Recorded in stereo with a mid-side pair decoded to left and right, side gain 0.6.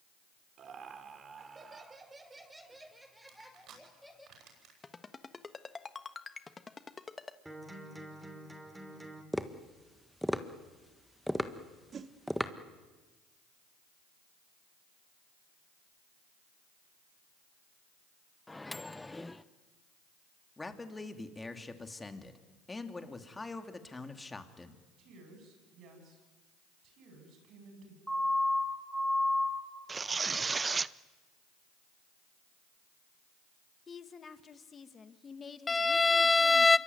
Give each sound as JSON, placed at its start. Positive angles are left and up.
{"t": 0.6, "sound": "laughter", "azimuth_deg": -45, "distance_m": 4.0}
{"t": 3.3, "sound": "crushing", "azimuth_deg": -60, "distance_m": 9.0}
{"t": 4.8, "sound": "a ringtone", "azimuth_deg": 25, "distance_m": 1.4}
{"t": 7.5, "sound": "a guitar", "azimuth_deg": -5, "distance_m": 5.0}
{"t": 9.3, "sound": "tapping", "azimuth_deg": 0, "distance_m": 1.7}
{"t": 11.9, "sound": "a whoosh", "azimuth_deg": -35, "distance_m": 1.3}
{"t": 18.5, "sound": "a microwave", "azimuth_deg": 10, "distance_m": 1.0}
{"t": 20.6, "sound": "a man speaking", "azimuth_deg": 15, "distance_m": 3.0}
{"t": 25.0, "sound": "a woman speaking", "azimuth_deg": -60, "distance_m": 9.5}
{"t": 28.1, "sound": "a siren", "azimuth_deg": -5, "distance_m": 5.0}
{"t": 29.9, "sound": "tearing paper", "azimuth_deg": -25, "distance_m": 0.7}
{"t": 33.9, "sound": "a woman speaking", "azimuth_deg": 30, "distance_m": 1.9}
{"t": 35.7, "sound": "a violin", "azimuth_deg": 15, "distance_m": 0.6}